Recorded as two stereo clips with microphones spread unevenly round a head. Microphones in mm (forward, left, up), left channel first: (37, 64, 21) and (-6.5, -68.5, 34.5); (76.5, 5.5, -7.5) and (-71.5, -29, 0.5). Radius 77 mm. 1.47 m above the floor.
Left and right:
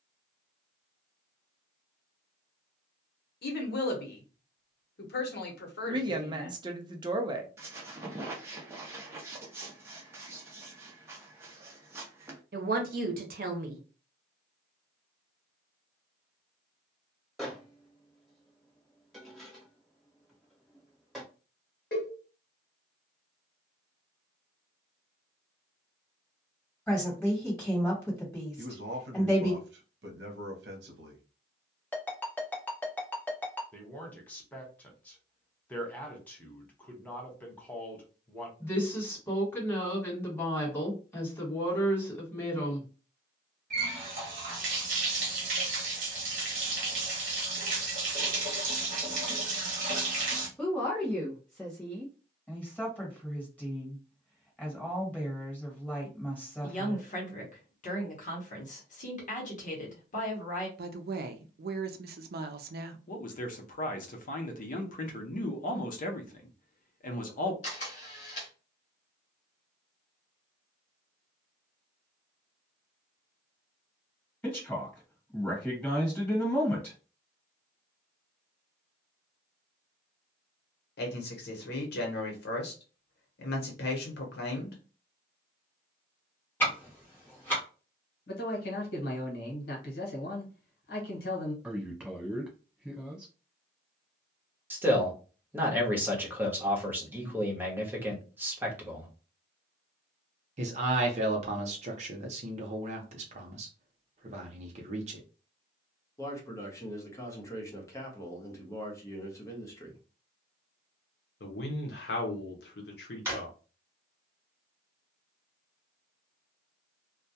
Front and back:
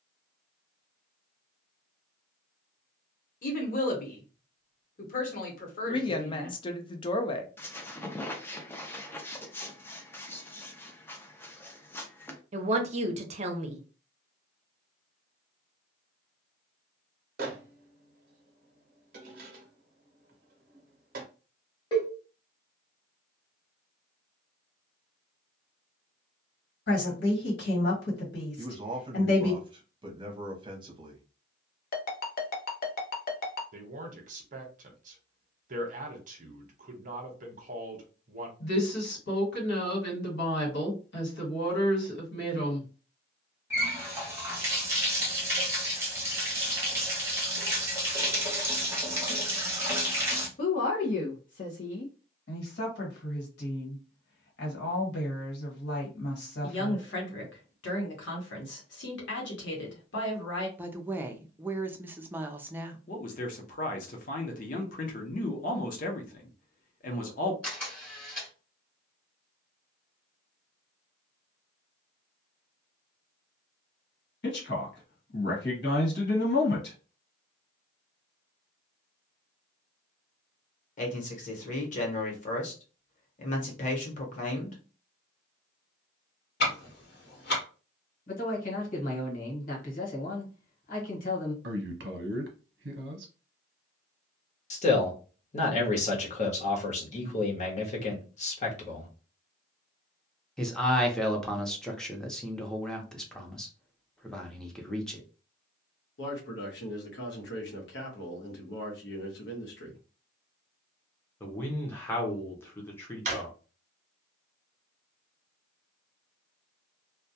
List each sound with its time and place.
3.4 s a woman speaking: 60° left, 1.0 m
5.9 s a woman speaking: 50° right, 0.6 m
7.6 s a squeak: 60° right, 0.5 m
12.5 s a woman speaking: 130° right, 0.6 m
17.4 s a microwave: 160° left, 0.8 m
21.9 s a cowbell: 70° left, 1.3 m
26.9 s a woman speaking: 10° right, 1.5 m
28.6 s a man speaking: 105° right, 0.8 m
31.9 s a ringtone: 10° right, 0.7 m
33.7 s a man speaking: 150° left, 0.8 m
38.6 s a woman speaking: straight ahead, 1.4 m
43.7 s a running tap: 100° right, 0.9 m
50.6 s a woman speaking: 15° right, 0.6 m
52.5 s a woman speaking: 10° right, 1.4 m
56.6 s a woman speaking: 35° left, 0.9 m
60.8 s a woman speaking: 90° right, 0.5 m
63.1 s a man speaking: 50° left, 0.7 m
67.6 s a camera shutter: 90° left, 1.5 m
74.4 s a man speaking: 5° right, 1.5 m
81.0 s a man speaking: 60° left, 1.0 m
86.6 s ticking: 5° right, 1.2 m
88.3 s a man speaking: 55° left, 1.2 m
91.6 s a man speaking: 170° left, 0.9 m
94.7 s a man speaking: 30° right, 1.0 m
100.6 s a man speaking: 75° right, 0.7 m
106.2 s a man speaking: 5° left, 1.0 m
111.4 s a man speaking: 90° left, 0.6 m
113.2 s a drawer: 175° right, 1.0 m